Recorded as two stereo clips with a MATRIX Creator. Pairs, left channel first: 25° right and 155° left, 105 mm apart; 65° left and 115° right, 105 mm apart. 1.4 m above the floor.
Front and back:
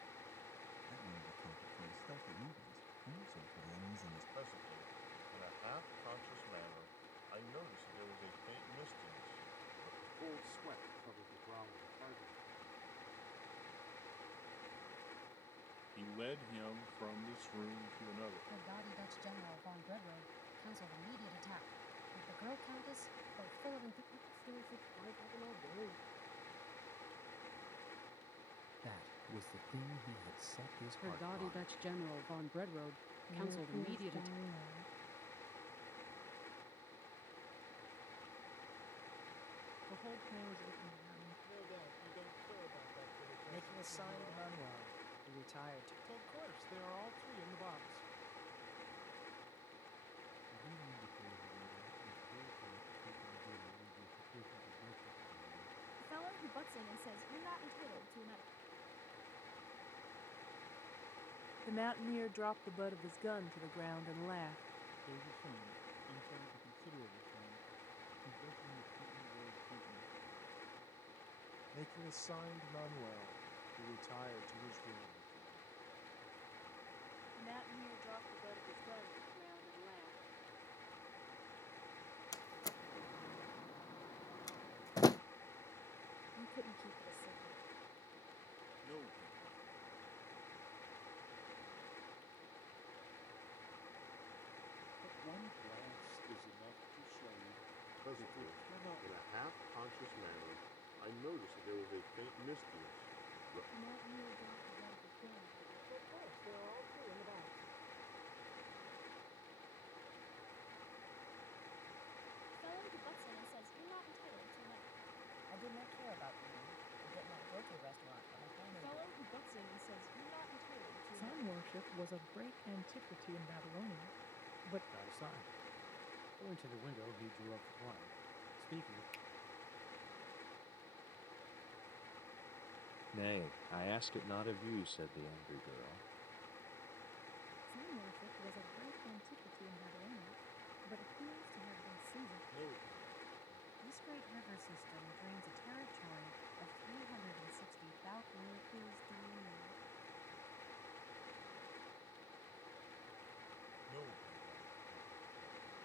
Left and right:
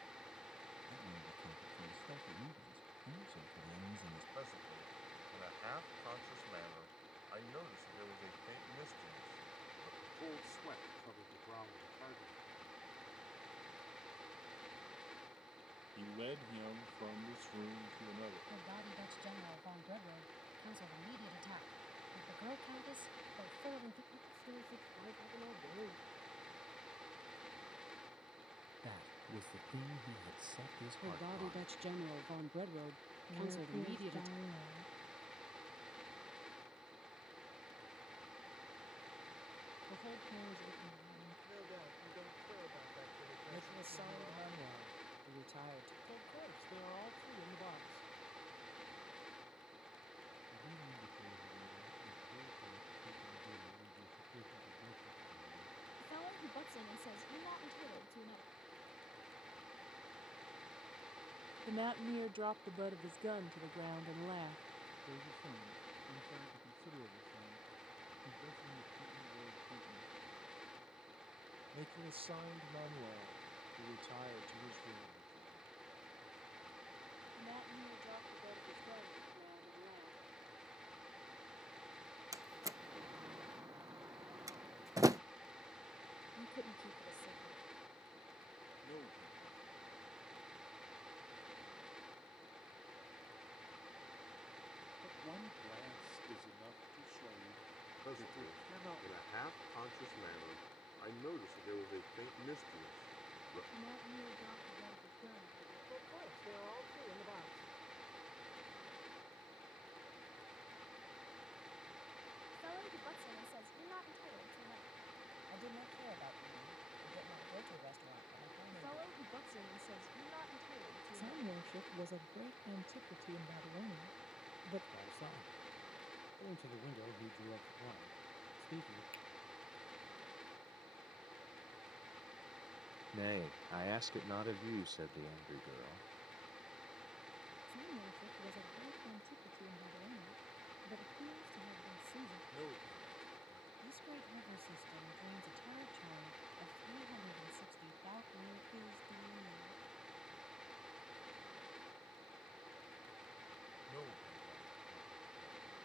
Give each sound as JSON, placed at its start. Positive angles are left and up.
{"t": 0.9, "sound": "a man speaking", "azimuth_deg": -140}
{"t": 4.3, "sound": "a man speaking", "azimuth_deg": -175}
{"t": 10.0, "sound": "a man speaking", "azimuth_deg": 125}
{"t": 16.0, "sound": "a man speaking", "azimuth_deg": -115}
{"t": 18.5, "sound": "a woman speaking", "azimuth_deg": -150}
{"t": 24.1, "sound": "a man speaking", "azimuth_deg": -85}
{"t": 28.8, "sound": "a man speaking", "azimuth_deg": -155}
{"t": 31.0, "sound": "a woman speaking", "azimuth_deg": -125}
{"t": 33.3, "sound": "a woman speaking", "azimuth_deg": 0}
{"t": 39.9, "sound": "a woman speaking", "azimuth_deg": 80}
{"t": 41.5, "sound": "a man speaking", "azimuth_deg": -55}
{"t": 43.5, "sound": "a man speaking", "azimuth_deg": -115}
{"t": 46.0, "sound": "a man speaking", "azimuth_deg": 70}
{"t": 50.5, "sound": "a man speaking", "azimuth_deg": -125}
{"t": 56.0, "sound": "a woman speaking", "azimuth_deg": 85}
{"t": 61.7, "sound": "a woman speaking", "azimuth_deg": -90}
{"t": 65.1, "sound": "a man speaking", "azimuth_deg": -45}
{"t": 71.7, "sound": "a man speaking", "azimuth_deg": -85}
{"t": 77.4, "sound": "a woman speaking", "azimuth_deg": -120}
{"t": 82.3, "sound": "a door slam", "azimuth_deg": -65}
{"t": 86.4, "sound": "a woman speaking", "azimuth_deg": 20}
{"t": 88.8, "sound": "a man speaking", "azimuth_deg": 65}
{"t": 95.0, "sound": "a man speaking", "azimuth_deg": -30}
{"t": 98.0, "sound": "a man speaking", "azimuth_deg": 125}
{"t": 103.7, "sound": "a woman speaking", "azimuth_deg": -15}
{"t": 105.9, "sound": "a man speaking", "azimuth_deg": 155}
{"t": 112.5, "sound": "a woman speaking", "azimuth_deg": -45}
{"t": 115.5, "sound": "a woman speaking", "azimuth_deg": -130}
{"t": 118.7, "sound": "a woman speaking", "azimuth_deg": -50}
{"t": 121.1, "sound": "a woman speaking", "azimuth_deg": -125}
{"t": 124.9, "sound": "a man speaking", "azimuth_deg": 70}
{"t": 129.1, "sound": "a finger snap", "azimuth_deg": -110}
{"t": 133.1, "sound": "a man speaking", "azimuth_deg": -60}
{"t": 137.7, "sound": "a woman speaking", "azimuth_deg": -135}
{"t": 142.5, "sound": "a man speaking", "azimuth_deg": -20}
{"t": 143.8, "sound": "a woman speaking", "azimuth_deg": -90}
{"t": 148.3, "sound": "a woman speaking", "azimuth_deg": -135}
{"t": 153.9, "sound": "a man speaking", "azimuth_deg": 140}